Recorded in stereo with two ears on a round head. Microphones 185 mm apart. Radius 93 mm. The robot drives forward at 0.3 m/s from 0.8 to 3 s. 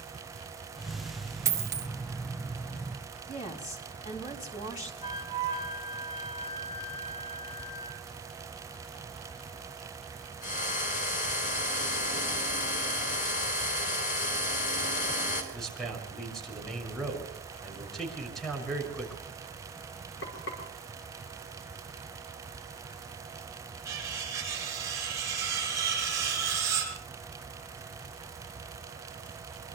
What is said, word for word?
Yes, and let's wash. This path leads to the main road and will take you to town very quickly.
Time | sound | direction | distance
1.4 | a dropped coin | 15° right (ahead or behind) | 0.9 m
3.3 | a woman speaking | 40° left (ahead or behind) | 3.5 m
5.0 | a flute | 25° right (ahead or behind) | 8 m
10.4 | a drill | 45° left (ahead or behind) | 4.5 m
15.5 | a man speaking | centre (ahead or behind) | 6 m
20.2 | frying | 70° left (ahead or behind) | 5.5 m
23.9 | cutlery clinking | 15° right (ahead or behind) | 9 m